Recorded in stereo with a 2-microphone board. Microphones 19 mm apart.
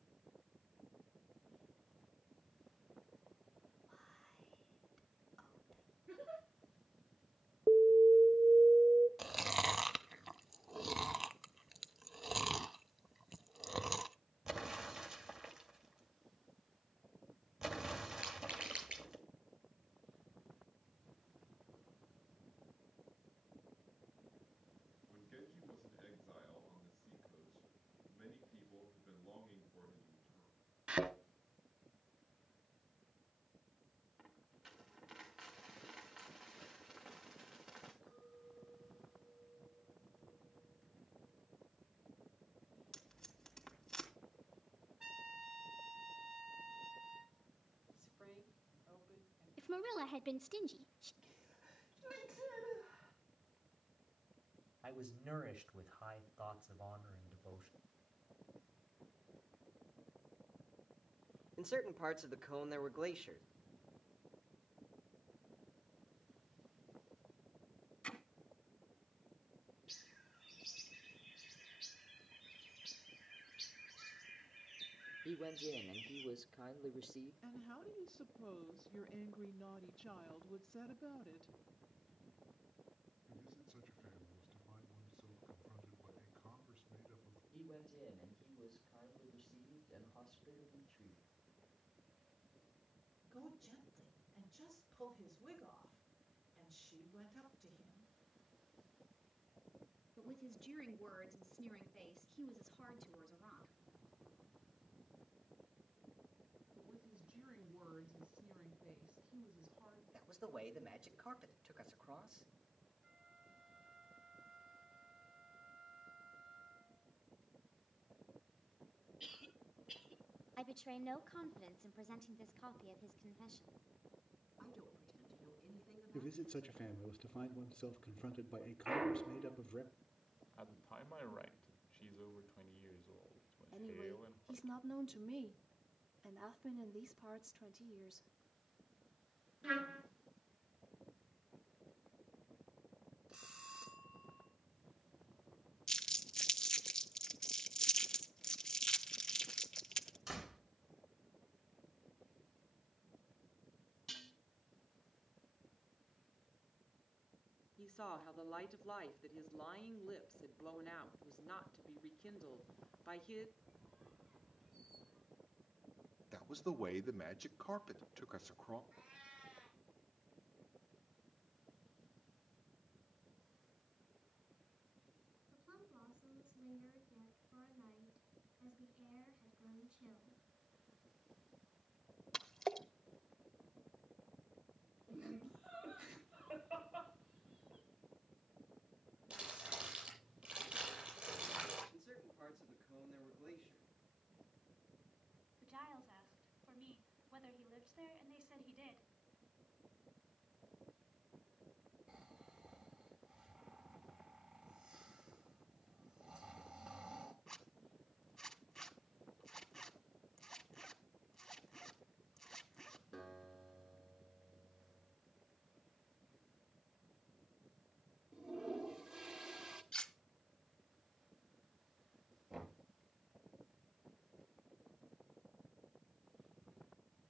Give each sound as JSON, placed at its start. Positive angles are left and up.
{"t": 3.9, "sound": "whispering", "side_deg": 15, "distance_m": 5.5}
{"t": 6.1, "sound": "a giggle", "side_deg": -90, "distance_m": 9.5}
{"t": 7.7, "sound": "an alarm", "side_deg": -40, "distance_m": 0.8}
{"t": 9.2, "sound": "chewing", "side_deg": -10, "distance_m": 0.5}
{"t": 14.4, "sound": "an explosion", "side_deg": -35, "distance_m": 2.5}
{"t": 18.2, "sound": "crushing", "side_deg": -85, "distance_m": 10.0}
{"t": 25.1, "sound": "a man speaking", "side_deg": 10, "distance_m": 6.5}
{"t": 30.9, "sound": "a thud", "side_deg": -85, "distance_m": 2.0}
{"t": 34.2, "sound": "a dropped coin", "side_deg": -35, "distance_m": 3.0}
{"t": 38.0, "sound": "a clink", "side_deg": -90, "distance_m": 10.0}
{"t": 42.9, "sound": "tape being pulled", "side_deg": 30, "distance_m": 2.5}
{"t": 45.0, "sound": "a trumpet", "side_deg": -35, "distance_m": 5.5}
{"t": 47.9, "sound": "a woman speaking", "side_deg": -45, "distance_m": 3.0}
{"t": 49.6, "sound": "a woman speaking", "side_deg": 15, "distance_m": 0.7}
{"t": 51.2, "sound": "a sneeze", "side_deg": -50, "distance_m": 3.0}
{"t": 54.8, "sound": "a man speaking", "side_deg": -65, "distance_m": 3.0}
{"t": 61.6, "sound": "a man speaking", "side_deg": -40, "distance_m": 0.8}
{"t": 68.0, "sound": "hammering", "side_deg": 90, "distance_m": 1.7}
{"t": 69.9, "sound": "a bird", "side_deg": -10, "distance_m": 4.0}
{"t": 75.2, "sound": "a man speaking", "side_deg": -20, "distance_m": 0.8}
{"t": 77.4, "sound": "a woman speaking", "side_deg": 30, "distance_m": 0.8}
{"t": 83.3, "sound": "a man speaking", "side_deg": -55, "distance_m": 4.0}
{"t": 87.5, "sound": "a man speaking", "side_deg": 15, "distance_m": 4.0}
{"t": 93.3, "sound": "a woman speaking", "side_deg": 5, "distance_m": 7.0}
{"t": 100.2, "sound": "a woman speaking", "side_deg": 0, "distance_m": 5.5}
{"t": 106.8, "sound": "a woman speaking", "side_deg": -80, "distance_m": 7.5}
{"t": 110.1, "sound": "a man speaking", "side_deg": -45, "distance_m": 2.0}
{"t": 113.0, "sound": "a flute", "side_deg": -40, "distance_m": 5.0}
{"t": 119.2, "sound": "a cough", "side_deg": -35, "distance_m": 8.5}
{"t": 120.6, "sound": "a woman speaking", "side_deg": 30, "distance_m": 1.1}
{"t": 124.6, "sound": "a woman speaking", "side_deg": 15, "distance_m": 6.0}
{"t": 126.1, "sound": "a man speaking", "side_deg": 55, "distance_m": 2.0}
{"t": 128.8, "sound": "a clunk", "side_deg": -45, "distance_m": 4.5}
{"t": 130.5, "sound": "a man speaking", "side_deg": 60, "distance_m": 1.6}
{"t": 133.7, "sound": "a woman speaking", "side_deg": -25, "distance_m": 1.1}
{"t": 139.6, "sound": "a trumpet", "side_deg": -55, "distance_m": 4.0}
{"t": 143.3, "sound": "a bell", "side_deg": -45, "distance_m": 4.0}
{"t": 145.9, "sound": "crumpling", "side_deg": 40, "distance_m": 1.0}
{"t": 150.3, "sound": "a door slam", "side_deg": -20, "distance_m": 1.7}
{"t": 154.1, "sound": "dishes clattering", "side_deg": 10, "distance_m": 7.0}
{"t": 157.8, "sound": "a woman speaking", "side_deg": 50, "distance_m": 1.9}
{"t": 163.6, "sound": "a squeak", "side_deg": -70, "distance_m": 4.5}
{"t": 166.3, "sound": "a man speaking", "side_deg": 0, "distance_m": 0.9}
{"t": 168.9, "sound": "a cat meowing", "side_deg": -90, "distance_m": 6.5}
{"t": 175.5, "sound": "a woman speaking", "side_deg": -80, "distance_m": 5.5}
{"t": 182.3, "sound": "a splash", "side_deg": 30, "distance_m": 1.2}
{"t": 185.1, "sound": "laughter", "side_deg": -75, "distance_m": 9.0}
{"t": 189.3, "sound": "crumpling", "side_deg": -75, "distance_m": 8.0}
{"t": 191.9, "sound": "a man speaking", "side_deg": -40, "distance_m": 10.0}
{"t": 195.6, "sound": "a woman speaking", "side_deg": -65, "distance_m": 2.5}
{"t": 202.1, "sound": "snoring", "side_deg": -60, "distance_m": 2.5}
{"t": 207.5, "sound": "a zipper", "side_deg": 30, "distance_m": 1.5}
{"t": 213.1, "sound": "a guitar", "side_deg": 0, "distance_m": 8.0}
{"t": 218.3, "sound": "a toilet flushing", "side_deg": -40, "distance_m": 1.7}
{"t": 219.9, "sound": "cutlery clinking", "side_deg": 60, "distance_m": 1.0}
{"t": 222.5, "sound": "knocking", "side_deg": -30, "distance_m": 7.0}